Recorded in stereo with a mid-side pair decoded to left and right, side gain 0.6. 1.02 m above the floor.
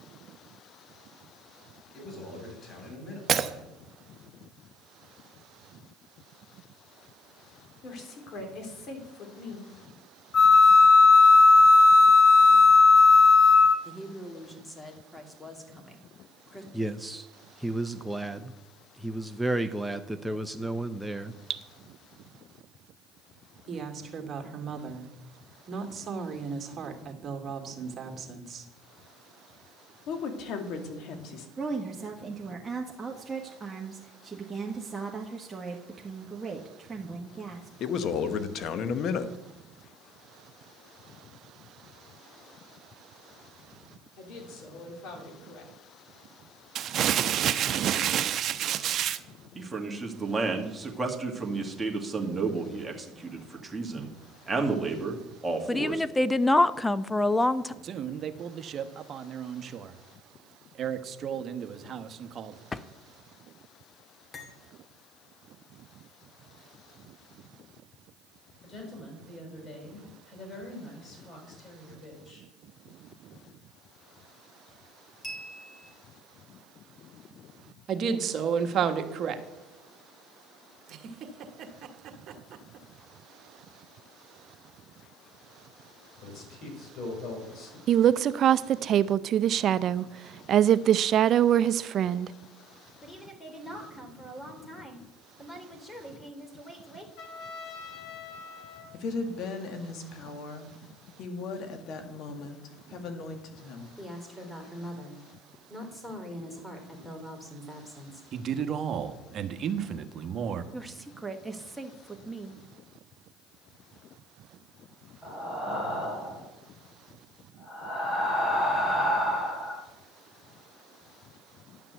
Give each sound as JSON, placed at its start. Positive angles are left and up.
{"t": 1.9, "sound": "a man speaking", "azimuth_deg": 35, "distance_m": 6.5}
{"t": 3.3, "sound": "breaking glass", "azimuth_deg": -35, "distance_m": 0.9}
{"t": 7.8, "sound": "a woman speaking", "azimuth_deg": 50, "distance_m": 3.5}
{"t": 10.3, "sound": "a flute", "azimuth_deg": 45, "distance_m": 1.0}
{"t": 13.8, "sound": "a woman speaking", "azimuth_deg": 15, "distance_m": 2.5}
{"t": 16.7, "sound": "a man speaking", "azimuth_deg": 0, "distance_m": 0.6}
{"t": 21.5, "sound": "dripping", "azimuth_deg": -40, "distance_m": 0.7}
{"t": 23.7, "sound": "a woman speaking", "azimuth_deg": -35, "distance_m": 2.5}
{"t": 30.1, "sound": "a woman speaking", "azimuth_deg": 60, "distance_m": 2.0}
{"t": 31.6, "sound": "a woman speaking", "azimuth_deg": -15, "distance_m": 1.4}
{"t": 37.8, "sound": "a man speaking", "azimuth_deg": 55, "distance_m": 1.0}
{"t": 44.2, "sound": "a woman speaking", "azimuth_deg": 65, "distance_m": 3.5}
{"t": 46.8, "sound": "crumpling", "azimuth_deg": -50, "distance_m": 0.7}
{"t": 49.5, "sound": "a man speaking", "azimuth_deg": -10, "distance_m": 2.0}
{"t": 55.7, "sound": "a woman speaking", "azimuth_deg": 15, "distance_m": 0.7}
{"t": 57.8, "sound": "a man speaking", "azimuth_deg": -40, "distance_m": 1.1}
{"t": 62.7, "sound": "a drawer", "azimuth_deg": 25, "distance_m": 0.5}
{"t": 64.3, "sound": "cutlery clinking", "azimuth_deg": 35, "distance_m": 1.9}
{"t": 68.6, "sound": "a woman speaking", "azimuth_deg": 35, "distance_m": 6.5}
{"t": 75.2, "sound": "a clink", "azimuth_deg": 25, "distance_m": 3.0}
{"t": 77.9, "sound": "a woman speaking", "azimuth_deg": -45, "distance_m": 1.4}
{"t": 80.9, "sound": "a giggle", "azimuth_deg": -50, "distance_m": 1.6}
{"t": 86.2, "sound": "a man speaking", "azimuth_deg": 55, "distance_m": 5.0}
{"t": 87.9, "sound": "a woman speaking", "azimuth_deg": -45, "distance_m": 0.6}
{"t": 93.0, "sound": "a woman speaking", "azimuth_deg": 25, "distance_m": 3.0}
{"t": 97.2, "sound": "a trumpet", "azimuth_deg": 60, "distance_m": 6.0}
{"t": 98.9, "sound": "a woman speaking", "azimuth_deg": 60, "distance_m": 2.0}
{"t": 104.0, "sound": "a woman speaking", "azimuth_deg": 15, "distance_m": 4.0}
{"t": 108.3, "sound": "a man speaking", "azimuth_deg": -45, "distance_m": 1.2}
{"t": 110.7, "sound": "a woman speaking", "azimuth_deg": -5, "distance_m": 1.4}
{"t": 115.2, "sound": "breathing", "azimuth_deg": 40, "distance_m": 4.0}